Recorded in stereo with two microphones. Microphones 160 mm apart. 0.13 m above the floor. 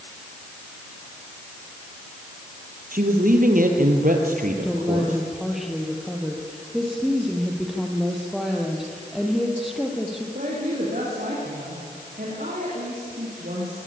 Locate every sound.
2.9 s a man speaking: 60° right (ahead or behind), 3.5 m
4.6 s a woman speaking: centre (ahead or behind), 4 m
10.3 s a woman speaking: 60° right (ahead or behind), 7 m